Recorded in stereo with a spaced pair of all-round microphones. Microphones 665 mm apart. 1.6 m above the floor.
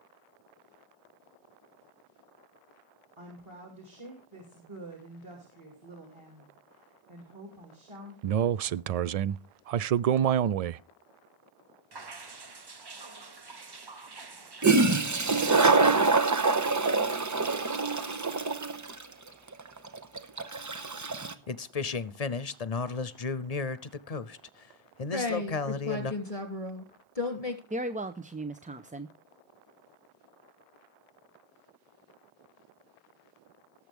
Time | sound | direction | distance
3.2 | a woman speaking | 45° right (ahead or behind) | 3 m
8.2 | a man speaking | 65° right (ahead or behind) | 0.5 m
11.9 | dripping | 35° right (ahead or behind) | 1.1 m
14.6 | a toilet flushing | 25° right (ahead or behind) | 0.8 m
21.5 | a man speaking | 65° left (ahead or behind) | 0.8 m
25.1 | a woman speaking | 60° left (ahead or behind) | 3 m
27.7 | a woman speaking | 15° right (ahead or behind) | 0.5 m